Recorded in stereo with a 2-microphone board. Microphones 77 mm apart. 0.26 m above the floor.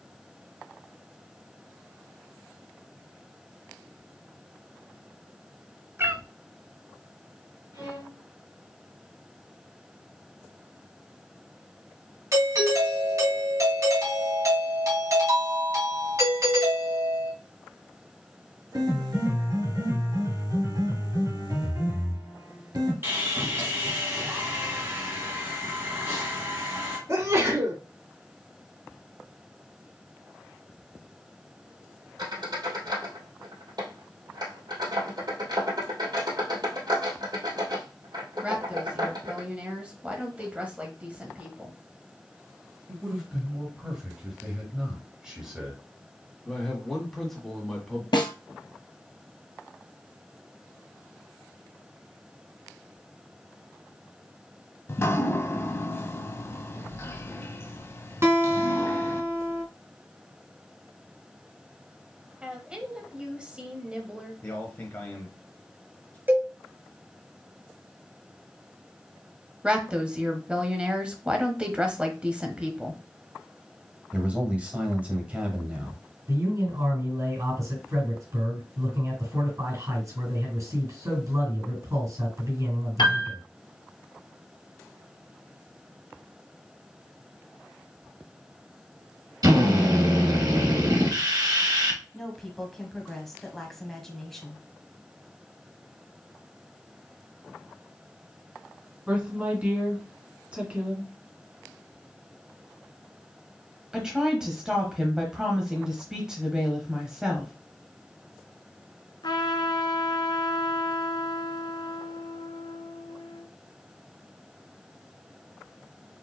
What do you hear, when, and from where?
6.0 s a cat meowing: 35° right (ahead or behind), 0.6 m
7.7 s a violin: 45° right (ahead or behind), 3 m
12.3 s a doorbell: 45° right (ahead or behind), 2.5 m
18.7 s a piano: 55° right (ahead or behind), 3 m
23.0 s sawing: 30° right (ahead or behind), 2.0 m
27.1 s a sneeze: 40° right (ahead or behind), 3 m
32.2 s a squeak: 65° right (ahead or behind), 2.5 m
38.4 s a woman speaking: 15° right (ahead or behind), 1.3 m
42.9 s a man speaking: 10° right (ahead or behind), 1.5 m
46.5 s a man speaking: 5° left (ahead or behind), 2.0 m
48.1 s a snare drum: 75° left (ahead or behind), 1.6 m
54.9 s dripping: 35° left (ahead or behind), 0.5 m
58.2 s a guitar: 35° right (ahead or behind), 1.6 m
62.4 s a woman speaking: 15° right (ahead or behind), 1.1 m
64.4 s a man speaking: 20° left (ahead or behind), 1.1 m
66.3 s a cowbell: 30° right (ahead or behind), 1.1 m
69.6 s a woman speaking: 15° right (ahead or behind), 1.0 m
74.1 s a man speaking: 20° right (ahead or behind), 1.5 m
76.3 s a man speaking: 45° right (ahead or behind), 3.5 m
83.0 s a piano: 85° left, 1.3 m
89.4 s a drill: 55° right (ahead or behind), 2.5 m
92.1 s a woman speaking: 5° left (ahead or behind), 1.3 m
99.1 s a woman speaking: 15° right (ahead or behind), 2.5 m
103.9 s a woman speaking: 10° right (ahead or behind), 1.1 m
109.2 s a trumpet: 80° left, 0.7 m